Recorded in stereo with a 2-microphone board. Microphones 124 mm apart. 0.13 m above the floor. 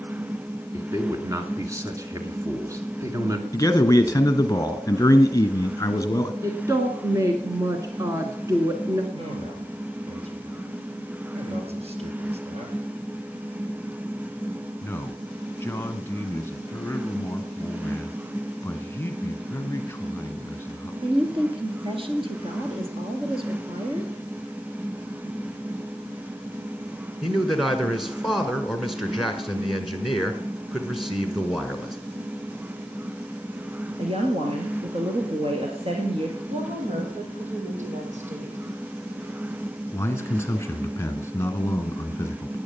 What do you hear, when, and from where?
0.7 s a man speaking: 25° right (ahead or behind), 1.7 m
3.5 s a man speaking: 25° left (ahead or behind), 1.2 m
6.4 s a woman speaking: 25° right (ahead or behind), 1.4 m
9.1 s a man speaking: 55° right (ahead or behind), 3.5 m
14.8 s a man speaking: 20° left (ahead or behind), 1.2 m
21.0 s a woman speaking: 45° right (ahead or behind), 2.5 m
27.2 s a man speaking: centre (ahead or behind), 1.3 m
34.0 s a woman speaking: 50° right (ahead or behind), 1.8 m
36.4 s a woman speaking: 75° right (ahead or behind), 4.5 m
39.9 s a man speaking: 20° left (ahead or behind), 1.4 m